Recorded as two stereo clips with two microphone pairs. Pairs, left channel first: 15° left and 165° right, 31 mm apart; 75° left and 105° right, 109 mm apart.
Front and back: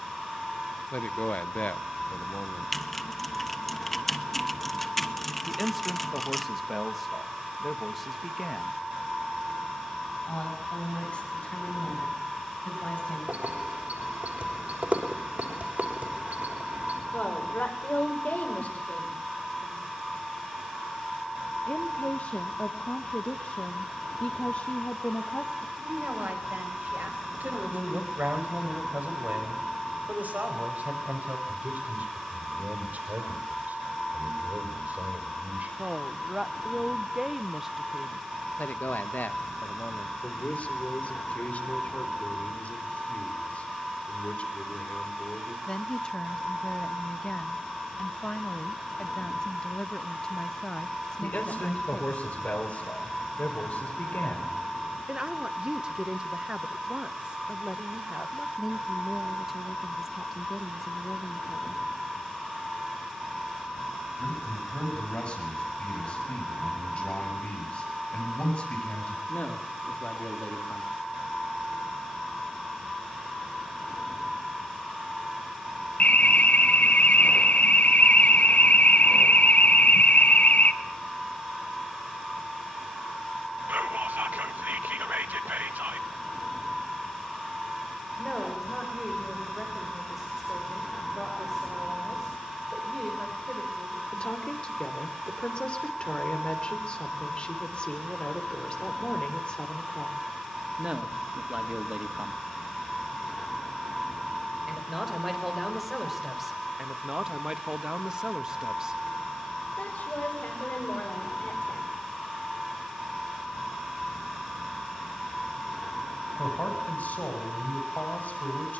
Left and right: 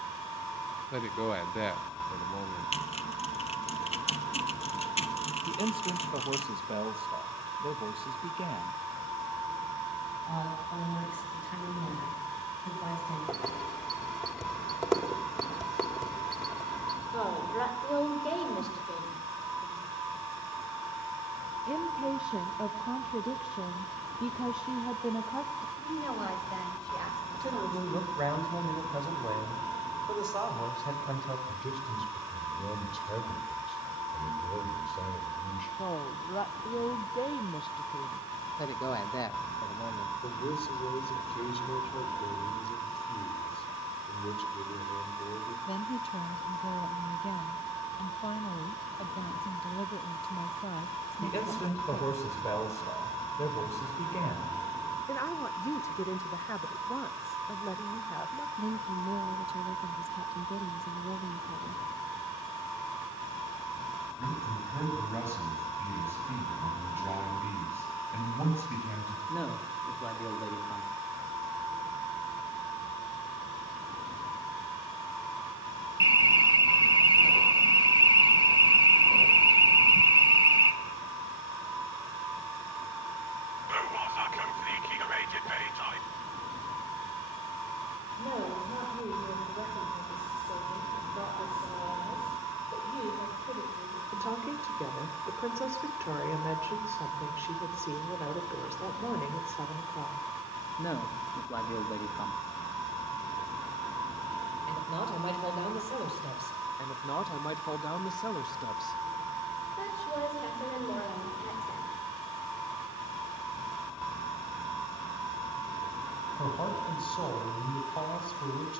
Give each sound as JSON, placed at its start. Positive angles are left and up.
{"t": 0.9, "sound": "a man speaking", "azimuth_deg": -10, "distance_m": 0.7}
{"t": 2.7, "sound": "typing on a keyboard", "azimuth_deg": 95, "distance_m": 1.3}
{"t": 5.5, "sound": "a man speaking", "azimuth_deg": -75, "distance_m": 1.3}
{"t": 10.3, "sound": "a woman speaking", "azimuth_deg": -30, "distance_m": 8.0}
{"t": 13.3, "sound": "keys jangling", "azimuth_deg": 165, "distance_m": 3.5}
{"t": 17.1, "sound": "a woman speaking", "azimuth_deg": -10, "distance_m": 6.0}
{"t": 21.7, "sound": "a woman speaking", "azimuth_deg": -25, "distance_m": 1.4}
{"t": 25.8, "sound": "a woman speaking", "azimuth_deg": -160, "distance_m": 7.0}
{"t": 27.3, "sound": "a man speaking", "azimuth_deg": -155, "distance_m": 5.0}
{"t": 31.5, "sound": "a man speaking", "azimuth_deg": 175, "distance_m": 5.0}
{"t": 35.8, "sound": "a woman speaking", "azimuth_deg": 115, "distance_m": 0.8}
{"t": 38.6, "sound": "a man speaking", "azimuth_deg": 20, "distance_m": 1.3}
{"t": 40.2, "sound": "a man speaking", "azimuth_deg": 45, "distance_m": 3.5}
{"t": 45.7, "sound": "a woman speaking", "azimuth_deg": 70, "distance_m": 0.8}
{"t": 51.2, "sound": "a man speaking", "azimuth_deg": 15, "distance_m": 4.0}
{"t": 55.1, "sound": "a woman speaking", "azimuth_deg": 135, "distance_m": 1.2}
{"t": 58.6, "sound": "a woman speaking", "azimuth_deg": -80, "distance_m": 1.2}
{"t": 64.2, "sound": "a man speaking", "azimuth_deg": -35, "distance_m": 8.5}
{"t": 69.3, "sound": "a man speaking", "azimuth_deg": -5, "distance_m": 3.0}
{"t": 76.0, "sound": "an alarm", "azimuth_deg": 35, "distance_m": 1.1}
{"t": 83.7, "sound": "whispering", "azimuth_deg": -175, "distance_m": 1.7}
{"t": 88.2, "sound": "a woman speaking", "azimuth_deg": -75, "distance_m": 5.5}
{"t": 94.1, "sound": "a woman speaking", "azimuth_deg": -35, "distance_m": 3.5}
{"t": 100.8, "sound": "a man speaking", "azimuth_deg": 140, "distance_m": 1.8}
{"t": 104.7, "sound": "a man speaking", "azimuth_deg": -80, "distance_m": 4.5}
{"t": 106.8, "sound": "a man speaking", "azimuth_deg": 125, "distance_m": 1.2}
{"t": 109.8, "sound": "a woman speaking", "azimuth_deg": 5, "distance_m": 5.5}
{"t": 116.4, "sound": "a man speaking", "azimuth_deg": 40, "distance_m": 4.5}